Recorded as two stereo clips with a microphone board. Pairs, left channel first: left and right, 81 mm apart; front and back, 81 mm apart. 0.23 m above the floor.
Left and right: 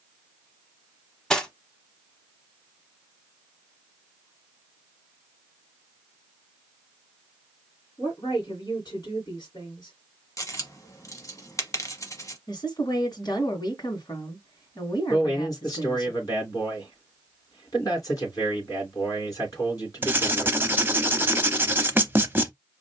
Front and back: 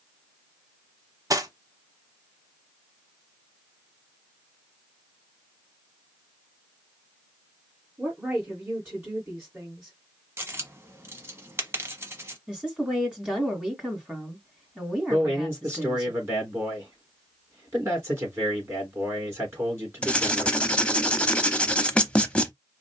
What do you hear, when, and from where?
1.3 s cutlery clinking: 170° left, 0.8 m
8.0 s a woman speaking: 120° left, 2.5 m
10.4 s a dropped coin: 125° left, 0.9 m
12.5 s a woman speaking: 100° left, 1.7 m
15.1 s a man speaking: 125° left, 3 m
20.0 s writing: 60° right, 0.7 m